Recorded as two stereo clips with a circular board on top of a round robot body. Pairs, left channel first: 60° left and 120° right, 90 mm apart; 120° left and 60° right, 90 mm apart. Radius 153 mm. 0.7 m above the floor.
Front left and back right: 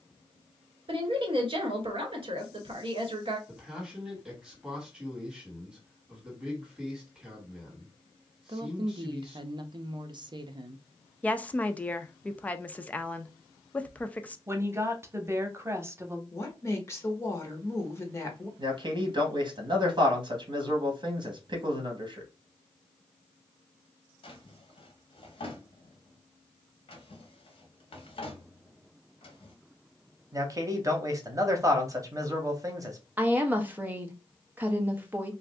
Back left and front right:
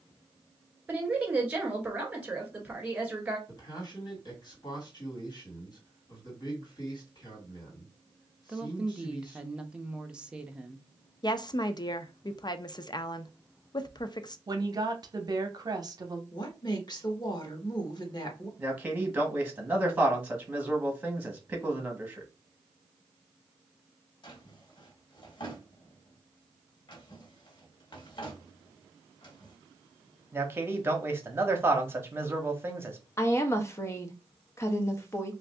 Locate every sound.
0.9 s a woman speaking: 140° right, 1.7 m
3.5 s a man speaking: 160° left, 2 m
8.5 s a woman speaking: 140° right, 0.7 m
11.2 s a woman speaking: 130° left, 0.5 m
14.5 s a woman speaking: 70° right, 0.9 m
16.3 s a woman speaking: 110° left, 1.2 m
18.6 s a man speaking: 130° right, 1.3 m
24.2 s a drawer: 80° left, 0.9 m
30.3 s a man speaking: 110° right, 1.1 m
33.2 s a woman speaking: 175° left, 0.8 m